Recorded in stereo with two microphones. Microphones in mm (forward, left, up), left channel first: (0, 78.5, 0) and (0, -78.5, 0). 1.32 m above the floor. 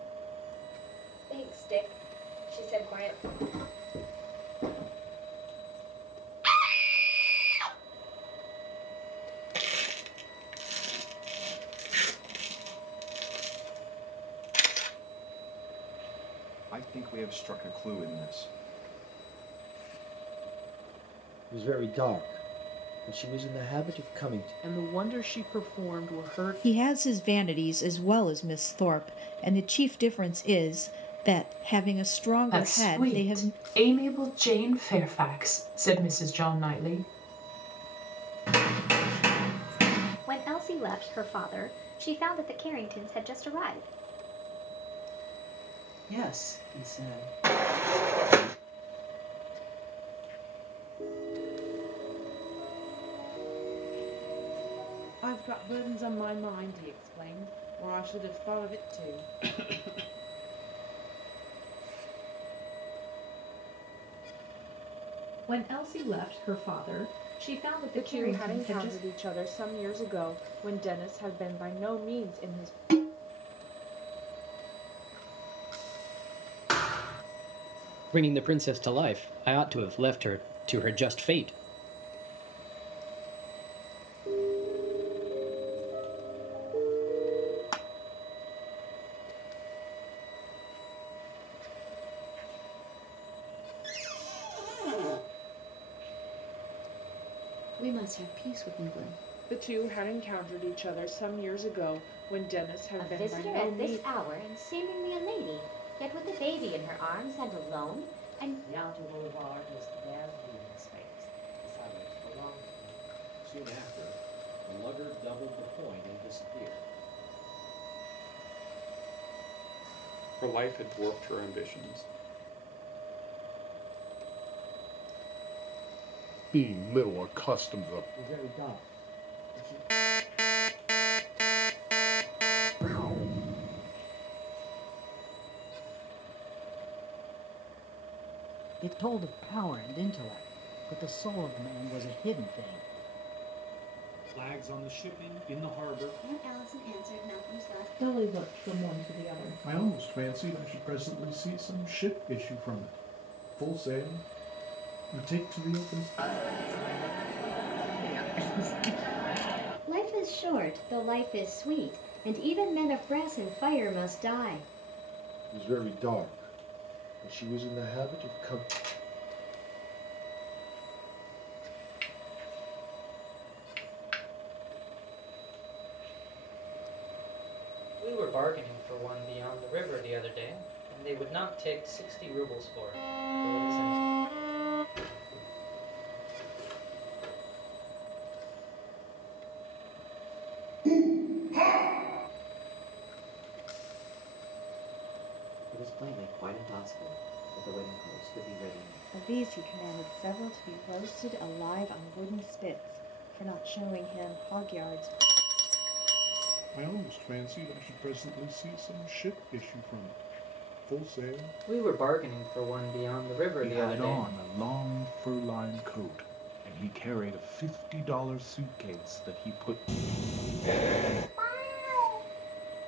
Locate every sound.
1.3 s a woman speaking: 55° right (ahead or behind), 4.5 m
3.2 s a thud: 50° right (ahead or behind), 2.5 m
6.4 s a scream: 10° right (ahead or behind), 1.4 m
9.5 s crushing: 45° right (ahead or behind), 0.9 m
14.5 s a camera shutter: 55° left (ahead or behind), 0.7 m
16.7 s a man speaking: 5° right (ahead or behind), 1.4 m
21.5 s a man speaking: 35° right (ahead or behind), 1.2 m
24.6 s a woman speaking: 10° left (ahead or behind), 0.9 m
26.6 s a woman speaking: 55° left (ahead or behind), 0.5 m
32.5 s a woman speaking: 15° left (ahead or behind), 3.5 m
38.5 s hammering: 15° right (ahead or behind), 2 m
40.3 s a woman speaking: 15° left (ahead or behind), 1.8 m
46.1 s a woman speaking: 75° right (ahead or behind), 3 m
47.4 s a sliding door: 15° right (ahead or behind), 0.5 m
51.0 s a piano: 35° right (ahead or behind), 1.5 m
55.2 s a woman speaking: 65° right (ahead or behind), 1.4 m
59.4 s a cough: 60° right (ahead or behind), 1.8 m
65.5 s a woman speaking: 50° right (ahead or behind), 1.6 m
68.0 s a woman speaking: 10° right (ahead or behind), 0.7 m
72.9 s a snare drum: 75° right (ahead or behind), 4 m
76.7 s a thud: centre (ahead or behind), 1.6 m
78.1 s a man speaking: 50° right (ahead or behind), 0.7 m
84.3 s a piano: 55° right (ahead or behind), 4.5 m
87.7 s crushing: 25° left (ahead or behind), 0.8 m
93.8 s a cupboard door: 45° right (ahead or behind), 2 m
97.8 s a woman speaking: 70° right (ahead or behind), 1.3 m
99.5 s a woman speaking: 60° left (ahead or behind), 0.9 m
103.0 s a woman speaking: 20° right (ahead or behind), 2.5 m
108.7 s a woman speaking: 70° right (ahead or behind), 4 m
113.4 s a man speaking: 55° right (ahead or behind), 2.5 m
120.4 s a man speaking: 65° left (ahead or behind), 1.0 m
126.5 s a man speaking: 10° right (ahead or behind), 0.8 m
128.2 s a man speaking: 70° right (ahead or behind), 1.2 m
129.9 s an alarm clock: 10° left (ahead or behind), 0.8 m
132.8 s an explosion: 20° right (ahead or behind), 0.9 m
138.8 s a man speaking: 30° left (ahead or behind), 0.8 m
144.3 s a man speaking: 60° right (ahead or behind), 1.9 m
146.2 s a woman speaking: 70° right (ahead or behind), 4 m
148.0 s a woman speaking: 60° right (ahead or behind), 2 m
149.6 s a man speaking: 25° right (ahead or behind), 2.5 m
156.2 s a dropped coin: 15° left (ahead or behind), 1.2 m
159.9 s a woman speaking: 65° right (ahead or behind), 2.5 m
165.5 s a man speaking: 35° right (ahead or behind), 2.5 m
168.7 s a camera shutter: 65° right (ahead or behind), 2.5 m
172.0 s cutlery clinking: 10° left (ahead or behind), 1.3 m
178.0 s a man speaking: 50° right (ahead or behind), 4.5 m
182.9 s a violin: 30° right (ahead or behind), 0.5 m
184.9 s a sliding door: 5° right (ahead or behind), 3 m
190.8 s a shout: 75° right (ahead or behind), 0.8 m
195.7 s a man speaking: 35° right (ahead or behind), 2.5 m
199.1 s a woman speaking: 55° left (ahead or behind), 0.8 m
205.2 s a bell: 25° right (ahead or behind), 0.6 m
206.7 s a man speaking: 55° right (ahead or behind), 1.1 m
211.7 s a man speaking: 5° right (ahead or behind), 2.5 m
213.6 s a man speaking: centre (ahead or behind), 1.3 m
219.9 s breathing: 45° left (ahead or behind), 0.6 m
221.4 s a cat meowing: 25° right (ahead or behind), 1.3 m